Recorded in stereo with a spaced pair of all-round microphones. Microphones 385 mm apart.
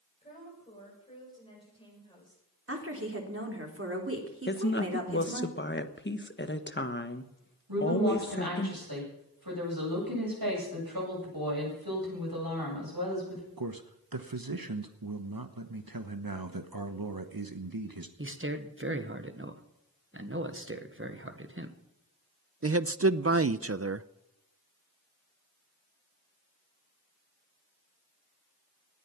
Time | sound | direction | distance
0.2 | a woman speaking | 20° left (ahead or behind) | 8 m
2.7 | a woman speaking | 35° right (ahead or behind) | 3 m
4.5 | a woman speaking | 30° left (ahead or behind) | 1.3 m
7.7 | a woman speaking | 70° right (ahead or behind) | 9 m
13.6 | a man speaking | 65° right (ahead or behind) | 1.1 m
18.2 | a man speaking | 35° right (ahead or behind) | 1.4 m
22.6 | a man speaking | 40° right (ahead or behind) | 0.5 m